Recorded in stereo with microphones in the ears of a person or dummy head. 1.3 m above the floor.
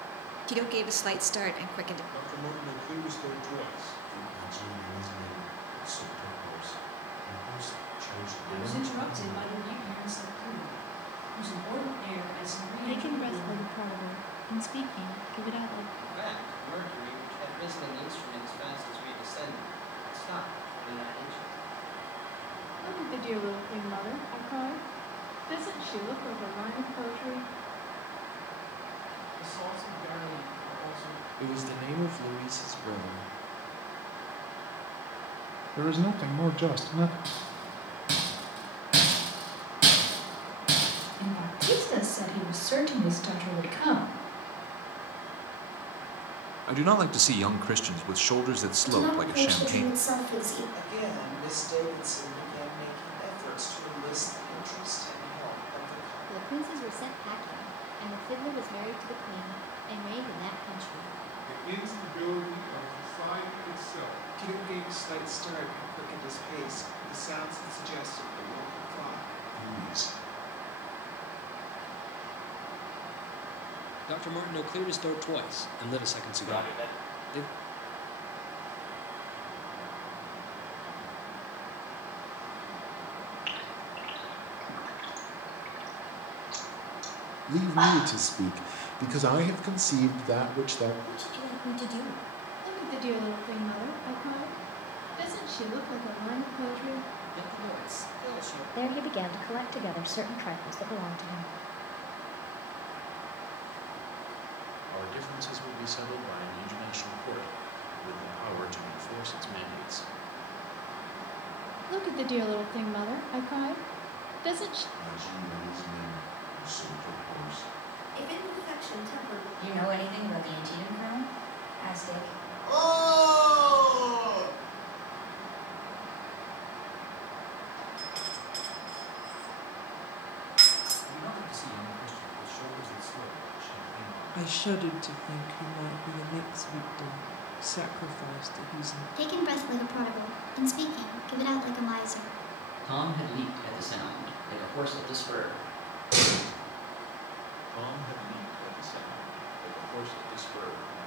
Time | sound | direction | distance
0.5 | a woman speaking | 50° right (ahead or behind) | 0.6 m
2.1 | a man speaking | 70° right (ahead or behind) | 1.9 m
4.3 | a man speaking | 85° right | 2.5 m
8.4 | a woman speaking | 75° right (ahead or behind) | 4.5 m
12.8 | a woman speaking | 40° left (ahead or behind) | 0.6 m
16.0 | a man speaking | 35° right (ahead or behind) | 2.5 m
22.8 | a woman speaking | 10° right (ahead or behind) | 1.5 m
29.4 | a woman speaking | 65° right (ahead or behind) | 3.5 m
31.4 | a man speaking | 45° right (ahead or behind) | 0.9 m
35.8 | a man speaking | 25° right (ahead or behind) | 0.7 m
37.2 | a rattle | 55° right (ahead or behind) | 1.7 m
41.2 | a woman speaking | 60° right (ahead or behind) | 3.5 m
46.7 | a man speaking | 80° right | 0.6 m
48.8 | a woman speaking | 75° right (ahead or behind) | 3.5 m
50.7 | a woman speaking | 55° right (ahead or behind) | 5 m
56.3 | a woman speaking | 25° right (ahead or behind) | 0.5 m
61.5 | a man speaking | 55° right (ahead or behind) | 4.5 m
64.4 | a woman speaking | 45° right (ahead or behind) | 2.5 m
69.5 | a man speaking | 70° right (ahead or behind) | 4.5 m
74.1 | a man speaking | 40° left (ahead or behind) | 0.7 m
76.5 | a man speaking | centre (ahead or behind) | 0.8 m
83.5 | a gasp | 50° right (ahead or behind) | 1.8 m
87.5 | a man speaking | 50° right (ahead or behind) | 0.8 m
91.0 | a woman speaking | 30° left (ahead or behind) | 1.2 m
92.6 | a woman speaking | 55° right (ahead or behind) | 1.9 m
97.3 | a man speaking | 55° right (ahead or behind) | 1.4 m
98.8 | a woman speaking | 15° left (ahead or behind) | 0.5 m
104.9 | a man speaking | 65° right (ahead or behind) | 1.2 m
111.9 | a woman speaking | 30° right (ahead or behind) | 0.7 m
115.0 | a man speaking | 70° right (ahead or behind) | 4 m
118.2 | a woman speaking | 60° right (ahead or behind) | 5 m
119.6 | a woman speaking | 65° right (ahead or behind) | 4.5 m
122.7 | a shout | 85° right | 3 m
127.8 | a doorbell | 50° right (ahead or behind) | 4 m
131.0 | a man speaking | 85° right | 2.5 m
134.3 | a woman speaking | 45° left (ahead or behind) | 0.6 m
139.2 | a woman speaking | 70° left (ahead or behind) | 1.1 m
142.8 | a man speaking | 30° right (ahead or behind) | 3.5 m
146.1 | a door slam | 75° right (ahead or behind) | 3.5 m
147.7 | a man speaking | 80° right | 2.0 m